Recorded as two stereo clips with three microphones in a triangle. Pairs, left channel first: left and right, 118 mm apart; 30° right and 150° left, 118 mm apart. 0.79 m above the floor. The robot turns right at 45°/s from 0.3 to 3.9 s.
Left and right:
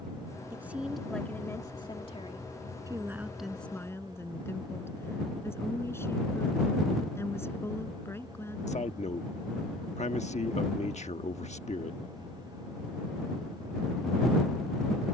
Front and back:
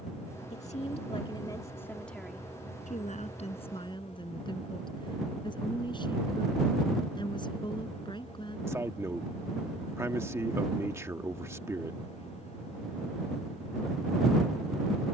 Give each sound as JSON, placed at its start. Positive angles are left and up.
{"t": 0.5, "sound": "a woman speaking", "azimuth_deg": -20}
{"t": 2.9, "sound": "a woman speaking", "azimuth_deg": -25}
{"t": 8.7, "sound": "a man speaking", "azimuth_deg": 85}